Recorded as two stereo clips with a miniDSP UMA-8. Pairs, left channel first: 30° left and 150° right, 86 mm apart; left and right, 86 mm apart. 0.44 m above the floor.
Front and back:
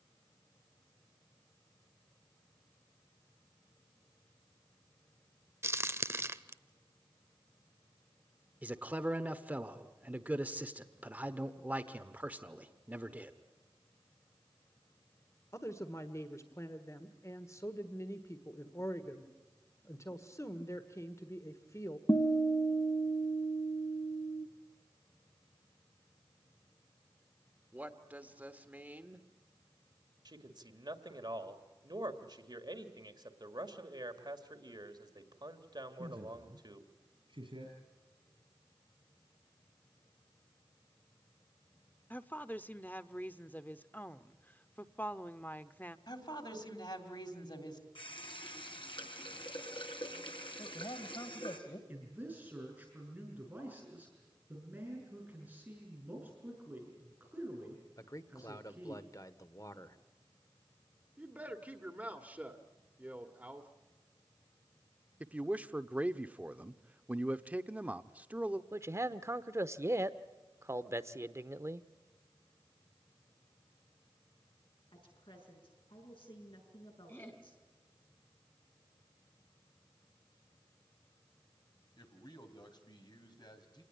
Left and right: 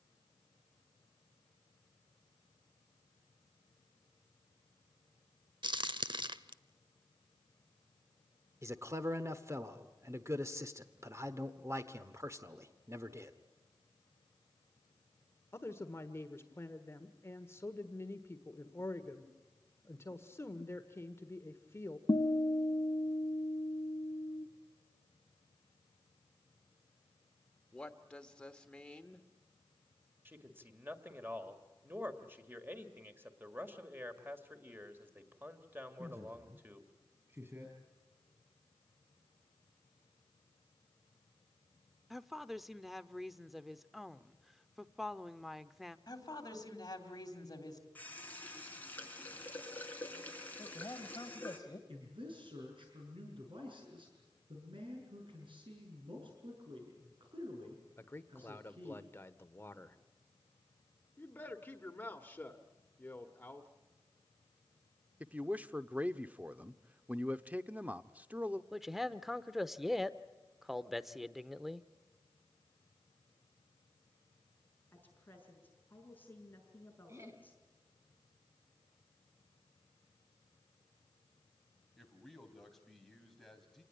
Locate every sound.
5.6 s a crack: 90° right, 0.8 m
8.6 s a man speaking: 90° right, 1.2 m
15.5 s a woman speaking: 50° left, 1.5 m
22.1 s a guitar: 65° left, 1.3 m
27.7 s a woman speaking: 155° left, 1.4 m
30.2 s a man speaking: 150° right, 2 m
36.0 s a man speaking: 155° right, 4.5 m
42.1 s a woman speaking: 5° right, 0.7 m
46.1 s a woman speaking: 50° left, 3.5 m
48.0 s a running tap: 20° left, 3.5 m
50.6 s a man speaking: 45° left, 2 m
51.9 s a man speaking: 80° right, 6.5 m
58.0 s a man speaking: 40° left, 1.2 m
61.2 s a man speaking: 145° left, 1.5 m
65.2 s a man speaking: 115° right, 0.7 m
68.7 s a man speaking: 175° right, 0.8 m
74.9 s a woman speaking: 20° left, 6.5 m
77.1 s laughter: 35° right, 4.5 m
82.0 s a man speaking: 5° left, 3.5 m